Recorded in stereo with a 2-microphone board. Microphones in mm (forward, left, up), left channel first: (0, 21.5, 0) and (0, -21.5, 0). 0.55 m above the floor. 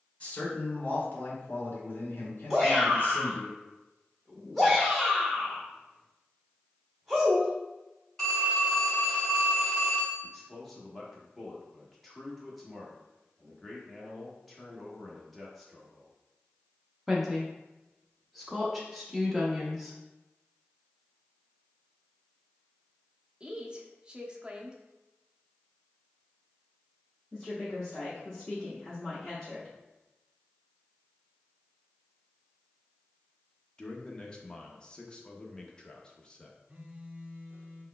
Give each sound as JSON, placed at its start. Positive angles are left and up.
{"t": 0.2, "sound": "a man speaking", "side_deg": 35, "distance_m": 1.6}
{"t": 2.5, "sound": "a shout", "side_deg": -5, "distance_m": 1.9}
{"t": 8.2, "sound": "a phone ringing", "side_deg": 10, "distance_m": 1.8}
{"t": 10.2, "sound": "a man speaking", "side_deg": 0, "distance_m": 1.1}
{"t": 17.1, "sound": "a woman speaking", "side_deg": -5, "distance_m": 0.7}
{"t": 23.4, "sound": "a woman speaking", "side_deg": -25, "distance_m": 0.7}
{"t": 27.3, "sound": "a woman speaking", "side_deg": 5, "distance_m": 0.9}
{"t": 33.8, "sound": "a man speaking", "side_deg": 20, "distance_m": 0.6}
{"t": 36.7, "sound": "a phone buzzing", "side_deg": -35, "distance_m": 0.6}